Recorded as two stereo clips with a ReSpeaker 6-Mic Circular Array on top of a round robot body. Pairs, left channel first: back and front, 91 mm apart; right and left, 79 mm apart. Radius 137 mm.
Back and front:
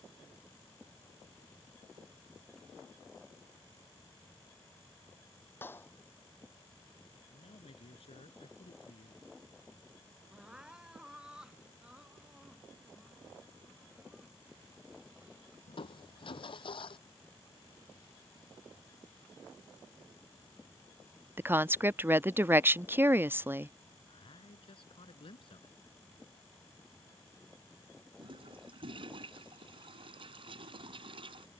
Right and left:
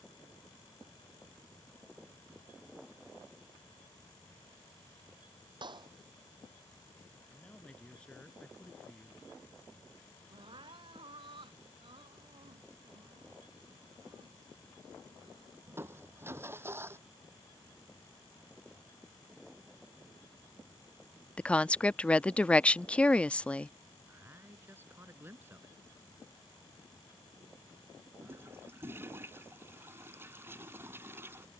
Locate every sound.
5.6 s a clap: 110° left
7.3 s a man speaking: 165° right
10.3 s crying: 80° left
15.7 s crushing: 150° left
21.4 s a woman speaking: 30° right
24.1 s a man speaking: 150° left
28.2 s a toilet flushing: 30° left